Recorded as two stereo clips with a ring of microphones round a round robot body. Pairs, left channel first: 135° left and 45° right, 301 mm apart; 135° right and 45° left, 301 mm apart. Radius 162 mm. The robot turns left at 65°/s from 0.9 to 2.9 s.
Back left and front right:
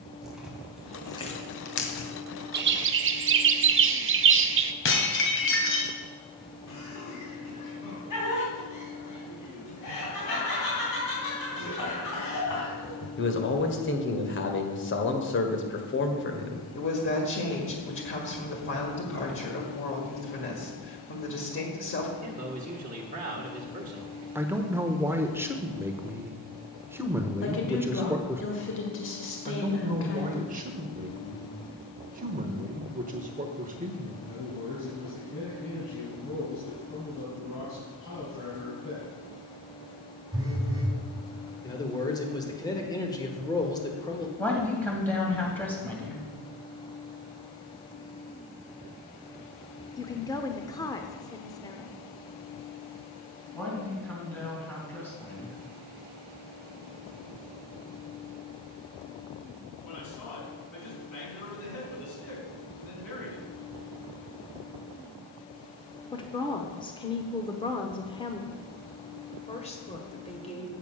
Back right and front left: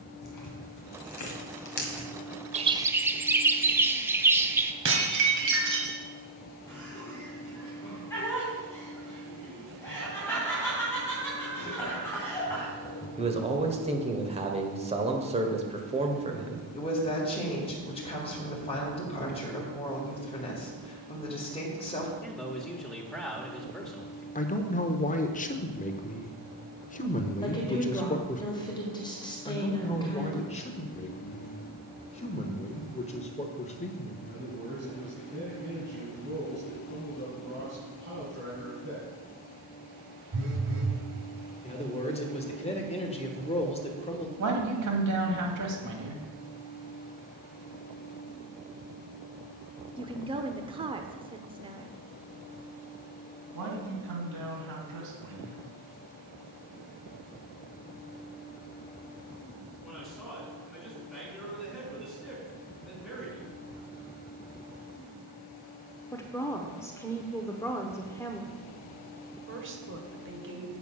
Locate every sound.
0.2 s tearing paper: 135° right, 1.8 m; by 2.1 s 150° left, 1.8 m
2.5 s a bird: 10° right, 0.7 m; by 4.7 s 35° right, 0.7 m
4.8 s dishes clattering: 90° left, 1.8 m
6.7 s laughter: 145° left, 4 m
13.2 s a man speaking: 105° left, 1.6 m
16.8 s a woman speaking: 160° left, 1.9 m
22.2 s a man speaking: 55° right, 1.3 m
24.4 s a man speaking: 120° right, 0.9 m
27.4 s a woman speaking: 155° left, 1.9 m
29.4 s a man speaking: 85° right, 1.0 m
34.2 s a man speaking: 95° left, 3 m
40.3 s a phone buzzing: 30° left, 1.9 m
41.6 s a man speaking: 170° right, 1.5 m
44.4 s a man speaking: 50° left, 2.5 m
50.0 s a woman speaking: 80° left, 0.8 m
53.5 s a man speaking: 50° left, 2.5 m
59.8 s a man speaking: 135° left, 4.5 m
66.1 s a woman speaking: 165° left, 0.9 m
69.5 s a woman speaking: 75° left, 1.9 m